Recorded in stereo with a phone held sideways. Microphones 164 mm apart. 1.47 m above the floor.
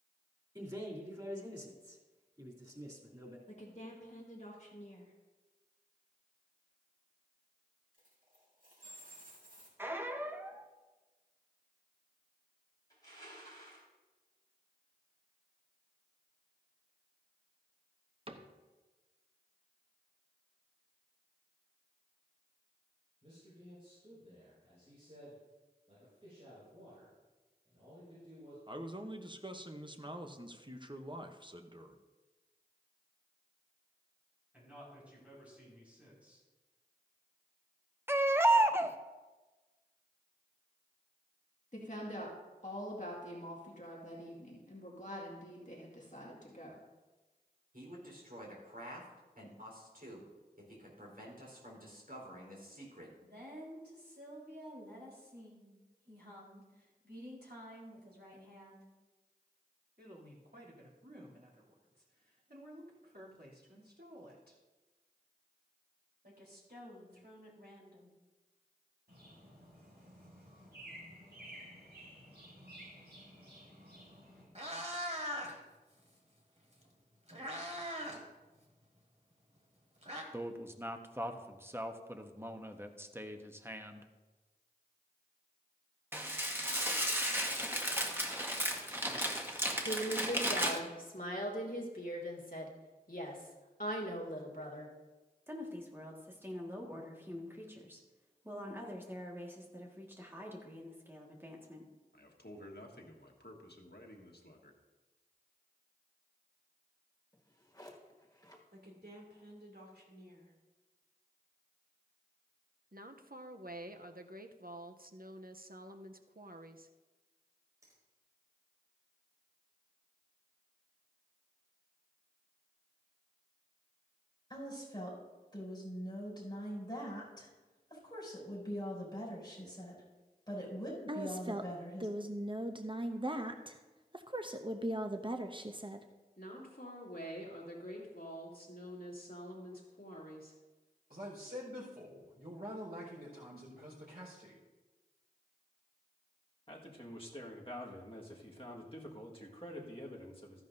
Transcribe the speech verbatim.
In vain he declared his innocence. He was dismissed with no better. Like a damp-handed auctioneer. Mister Dean stood there, as he said, like a fish out of water, and all he could do was... I was only discussing Miss Mallison's future life, said Durham. And not that you've ever seen me since. They found out all about the Amalfi Drive that evening, and were glad indeed they had decided to go. He would destroy the craft, and us too, if he could prevent us from discovering this secret. Then to Sylvia let us sing, he hummed, beating time with his right hand. It'll need quite a bit of room, in other words, and we're looking for a place to install it. Like a stone thrown at random. Though it was not thought of himself, but of Mona that stayed his hand. He moved down, smiled in his beard, and said, "Yes, I know, little brother." Some of these worlds sustain a low order of human creatures, while on others there are races that have reached a high degree in the scale of advancement. I have told her nothing of my purpose in writing this letter. Like a damp-handed auctioneer. Not far away are the great vaults known as Solomon's Quarries. Alice felt there was no denying that. Of course it would be all the better, she said. But it wouldn't be all the better. Alice felt there was no denying that. Of course it would be all the better, she said. Not far away are the great vaults known as Solomon's Quarries. As I've said before, you're rather lacking at times in perspicacity. Atherton was staring about him as if he found it difficult to credit the evidence of his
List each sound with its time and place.
0.6 s a man speaking: 25° right (ahead or behind), 3 m
3.5 s a woman speaking: 45° left (ahead or behind), 1.4 m
7.9 s a dropped coin: 60° right (ahead or behind), 4.5 m
9.8 s a squeak: 15° right (ahead or behind), 0.7 m
12.9 s crushing: 25° left (ahead or behind), 4.5 m
18.3 s a cupboard door: 35° right (ahead or behind), 0.8 m
23.2 s a man speaking: 35° right (ahead or behind), 5 m
28.7 s a man speaking: 30° right (ahead or behind), 0.8 m
34.5 s a man speaking: 10° right (ahead or behind), 5.5 m
38.1 s a baby crying: 15° right (ahead or behind), 0.5 m
41.7 s a woman speaking: 50° left (ahead or behind), 2.0 m
47.7 s a man speaking: 60° right (ahead or behind), 4 m
53.2 s a woman speaking: 85° right, 4 m
60.0 s a woman speaking: 70° right (ahead or behind), 3 m
66.2 s a woman speaking: 75° right (ahead or behind), 4 m
69.1 s a bird: 85° right, 5.5 m
74.5 s a cat meowing: 40° right (ahead or behind), 1.6 m
80.3 s a man speaking: 15° right (ahead or behind), 0.8 m
86.1 s dishes clattering: 15° right (ahead or behind), 1.1 m
89.8 s a woman speaking: 55° left (ahead or behind), 2 m
95.5 s a woman speaking: 15° right (ahead or behind), 1.7 m
102.1 s a man speaking: 80° left, 1.5 m
107.3 s a drawer: 20° left (ahead or behind), 1.4 m
108.7 s a woman speaking: 75° right (ahead or behind), 2.5 m
112.9 s a woman speaking: 60° right (ahead or behind), 0.7 m
117.8 s a finger snap: 20° right (ahead or behind), 5 m
124.5 s a woman speaking: 25° left (ahead or behind), 5.5 m
131.1 s a woman speaking: 30° right (ahead or behind), 0.6 m
136.4 s a woman speaking: 65° left (ahead or behind), 3 m
141.1 s a man speaking: 65° right (ahead or behind), 4.5 m
146.7 s a man speaking: 35° left (ahead or behind), 1.6 m